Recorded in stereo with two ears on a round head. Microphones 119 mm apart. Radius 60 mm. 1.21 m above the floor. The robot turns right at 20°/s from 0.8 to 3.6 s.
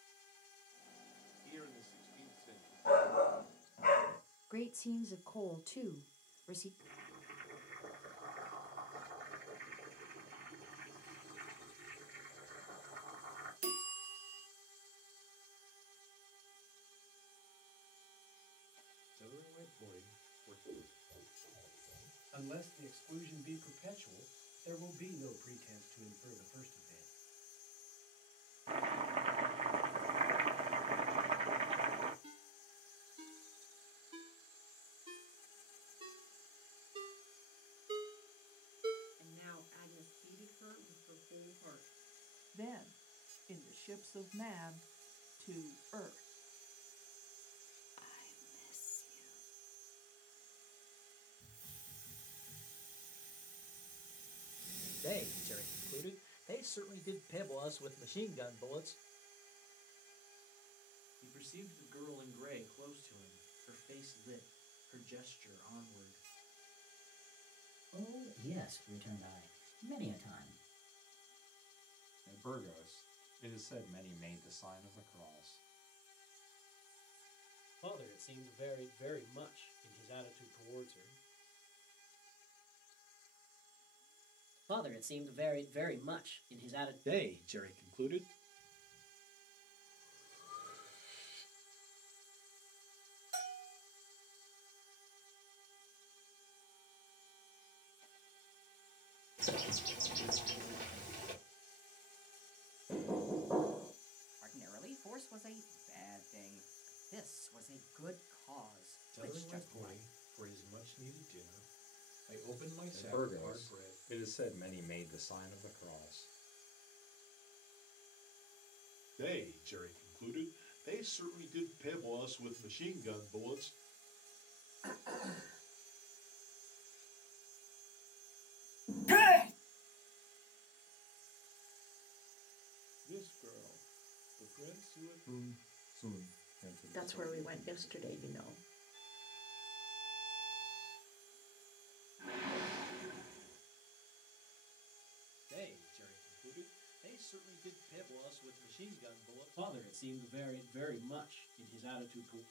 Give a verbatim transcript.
Here in the sixteenth century. Great scenes of coal, too, received. Unless the exclusion be perpetual, there will be no pretense to infer the first event. And now Agnes heeded her with her whole heart. Then, in the ships of man, to earth. They, Terry concluded, they certainly did pebble us with machine gun bullets. He perceived the girl in gray close to him, her face lit, her gesture onward. Oh, yes, returned I, many a time. At Burgos, it is said many made the sign of the cross. Father, it seems, varied very much in his attitude towards her. Father, it seemed, varied very much in his attitude. They, Jerry concluded. Ordinarily, force was a bad thing. This was a good cause. Telling my boy for his much-needed dinner, I opened my sack of hard bread. It is said many made the sign of the cross. They, Jerry concluded, they certainly did pebble us with machine gun bullets. This girl, the prince who had... Mm, soon. That's where we went yesterday, you know. They, Jerry concluded, they certainly did pebble us with machine gun bullets. Father, it seemed, varied very much in his attitude to...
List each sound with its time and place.
1.4 s a man speaking: 20° right (ahead or behind), 2 m; by 2.8 s 45° right (ahead or behind), 2 m
2.9 s a shout: 80° left, 0.9 m; by 4.2 s 65° left (ahead or behind), 0.9 m
4.5 s a woman speaking: 20° left (ahead or behind), 0.8 m
6.8 s boiling: 70° right (ahead or behind), 2.5 m
13.6 s a bell: 70° right (ahead or behind), 0.9 m
19.2 s a man speaking: 55° right (ahead or behind), 1.6 m
20.6 s scissors: 35° right (ahead or behind), 1.5 m
22.3 s a man speaking: 70° right (ahead or behind), 3 m
28.7 s chopping: 45° right (ahead or behind), 0.6 m
32.2 s a ringtone: 35° right (ahead or behind), 0.9 m
39.2 s a woman speaking: 85° right, 1.7 m
42.5 s a woman speaking: 15° right (ahead or behind), 0.8 m
48.0 s whispering: 40° left (ahead or behind), 0.5 m
51.4 s a hiss: 70° right (ahead or behind), 2 m
55.0 s a man speaking: 20° left (ahead or behind), 0.7 m
61.2 s a man speaking: 75° right (ahead or behind), 2.0 m
67.9 s a man speaking: 75° right (ahead or behind), 3 m
72.3 s a man speaking: centre (ahead or behind), 1.4 m
77.8 s a man speaking: 45° left (ahead or behind), 0.9 m
84.7 s a man speaking: 75° right (ahead or behind), 1.1 m
87.0 s a man speaking: 65° right (ahead or behind), 0.8 m
88.6 s breathing: 65° right (ahead or behind), 3 m
93.3 s a bell: 75° right (ahead or behind), 2.5 m
99.4 s a bird: 70° right (ahead or behind), 1.6 m
102.9 s knocking: 5° right (ahead or behind), 0.6 m
104.4 s a man speaking: 5° right (ahead or behind), 0.7 m
109.1 s a man speaking: 60° right (ahead or behind), 2.0 m
112.9 s a man speaking: 85° left, 0.6 m
119.2 s a man speaking: 70° right (ahead or behind), 1.7 m
124.8 s throat clearing: 35° right (ahead or behind), 1.2 m
128.9 s a shout: 15° left (ahead or behind), 1.0 m
133.1 s a man speaking: 30° right (ahead or behind), 0.8 m
135.3 s a man speaking: 25° left (ahead or behind), 0.9 m
136.9 s a woman speaking: 20° left (ahead or behind), 0.7 m
138.9 s a violin: 85° right, 2 m
142.2 s a whoosh: 35° right (ahead or behind), 1.3 m
145.5 s a man speaking: 65° right (ahead or behind), 1.1 m
149.6 s a man speaking: 55° right (ahead or behind), 1.9 m